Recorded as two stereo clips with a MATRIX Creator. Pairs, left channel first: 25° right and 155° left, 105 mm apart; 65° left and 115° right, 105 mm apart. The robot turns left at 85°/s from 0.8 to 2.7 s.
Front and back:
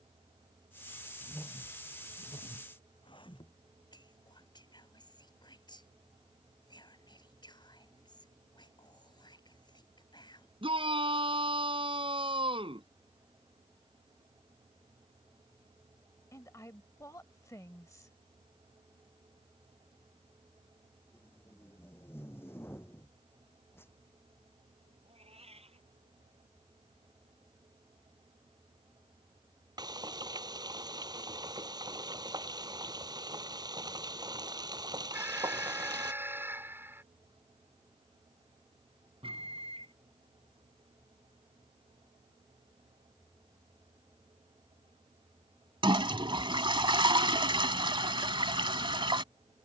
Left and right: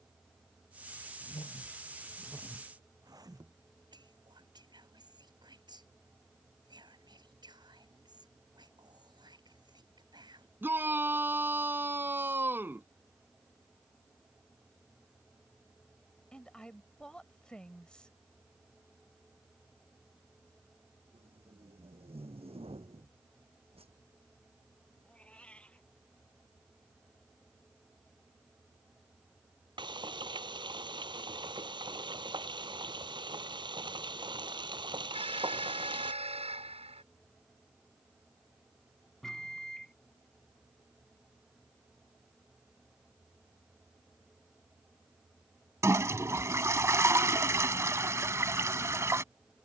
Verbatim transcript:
want to know a secret? There are many times when all I can think about... Goal! And I bought things.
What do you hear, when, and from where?
1.2 s a whoosh: 65° left; by 3.5 s 60° right
3.9 s whispering: 70° right
10.6 s a shout: straight behind
16.3 s a woman speaking: 5° right
21.1 s tape being pulled: 90° right
25.0 s a cat meowing: 145° left
29.8 s frying: 155° right
35.1 s an alarm: 135° right
39.2 s a microwave: 150° left
45.8 s a toilet flushing: 175° right